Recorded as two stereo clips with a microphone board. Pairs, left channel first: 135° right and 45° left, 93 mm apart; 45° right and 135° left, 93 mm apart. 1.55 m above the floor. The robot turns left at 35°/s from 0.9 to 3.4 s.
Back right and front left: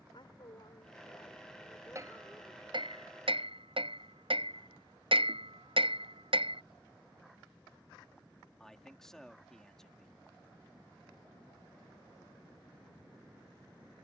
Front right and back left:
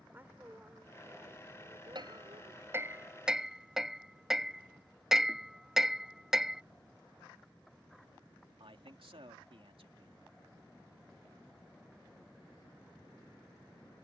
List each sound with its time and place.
0.1 s a woman speaking: 160° right; by 2.9 s 135° left
1.9 s hammering: 100° left; by 6.6 s 50° left
8.6 s a man speaking: 140° left